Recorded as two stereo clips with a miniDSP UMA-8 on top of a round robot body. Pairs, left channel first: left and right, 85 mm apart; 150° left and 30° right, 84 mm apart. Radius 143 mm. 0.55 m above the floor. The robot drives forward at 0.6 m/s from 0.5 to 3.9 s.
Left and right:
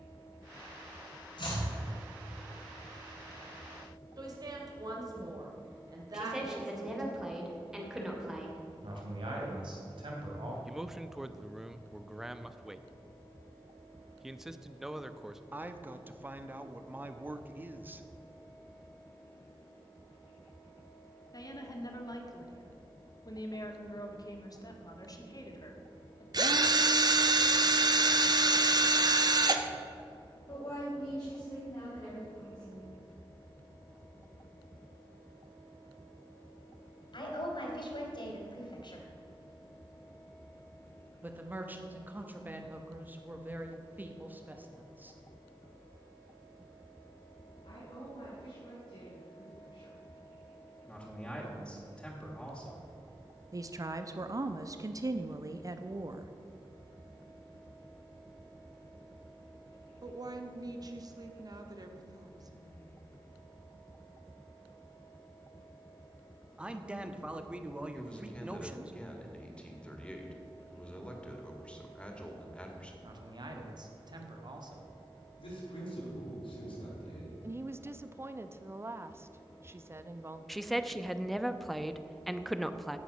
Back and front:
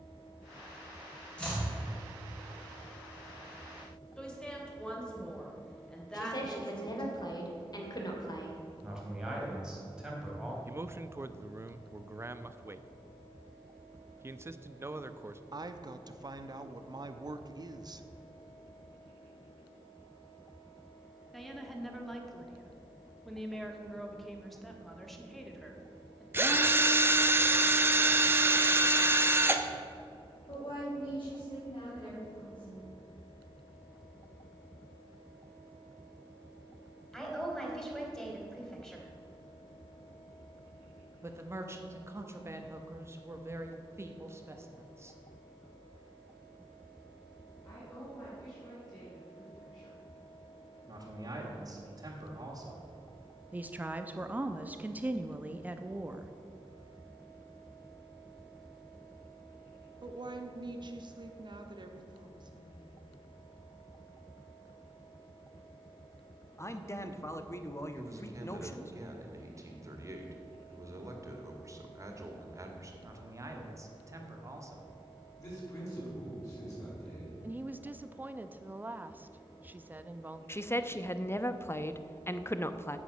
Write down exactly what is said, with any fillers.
So he stands once more, and She that said she had never played and could not play. Not from the islands. A temper He hall. motioned towards the room where Graham must wait. He insisted no other course. I've got to find out what my work is. Diana had never liked Lydia. When the American girl became her stepmother, she hated her. But why need she sleep now that everything's new? I owe my fish work day to the prefecture. But the merchants and contraband hookers were very feeble specimens. I owe my fish work day to the prefecture. Not from the islands. A temper also. These tribes were almost continually at war. But why need she sleep now that everything's new? I'm damned if I'll agree to all your freak notions. Again in eighteen thirty-eight, who was elected over so agile an adversary. Not from the islands. A temper also. This principle since that day. And he was disappointed to the last, she said involuntarily. She said she had never played and could not play.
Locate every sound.
1.4 s chopping: 70° left, 4 m; by 1.7 s 75° left, 3.5 m
4.2 s a woman speaking: 130° right, 2.5 m
6.1 s a woman speaking: 175° right, 2.5 m
8.8 s a man speaking: 110° right, 3.5 m
10.7 s a man speaking: 10° right, 0.8 m
15.5 s a man speaking: 30° right, 0.9 m
21.3 s a woman speaking: 60° left, 1.8 m
26.3 s a drill: 85° right, 1.0 m
30.5 s a woman speaking: 135° left, 4 m
37.1 s a woman speaking: 65° left, 3 m
41.2 s a man speaking: 45° right, 1.2 m
47.6 s a woman speaking: 110° left, 4.5 m
50.9 s a man speaking: 10° left, 1.6 m
53.5 s a woman speaking: 90° right, 0.8 m
60.0 s a woman speaking: 55° right, 1.3 m
66.6 s a man speaking: 165° right, 1.1 m
67.9 s a man speaking: 15° left, 2.0 m
73.0 s a man speaking: 75° right, 1.8 m
75.4 s a man speaking: 95° left, 5 m
77.4 s a woman speaking: 75° right, 0.8 m
80.5 s a woman speaking: straight behind, 0.8 m